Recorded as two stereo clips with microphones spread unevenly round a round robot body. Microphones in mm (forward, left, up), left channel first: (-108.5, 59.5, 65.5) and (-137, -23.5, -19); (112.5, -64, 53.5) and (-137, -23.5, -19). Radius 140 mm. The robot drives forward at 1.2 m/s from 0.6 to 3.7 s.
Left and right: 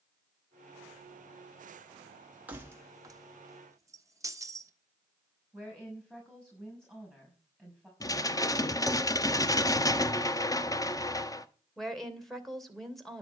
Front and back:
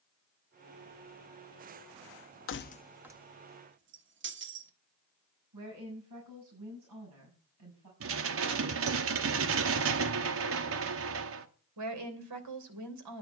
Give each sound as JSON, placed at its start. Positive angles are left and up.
{"t": 2.5, "sound": "keys jangling", "azimuth_deg": -55, "distance_m": 0.8}
{"t": 5.5, "sound": "a woman speaking", "azimuth_deg": 160, "distance_m": 6.0}
{"t": 8.0, "sound": "dishes clattering", "azimuth_deg": 140, "distance_m": 1.0}
{"t": 11.8, "sound": "a woman speaking", "azimuth_deg": 165, "distance_m": 3.0}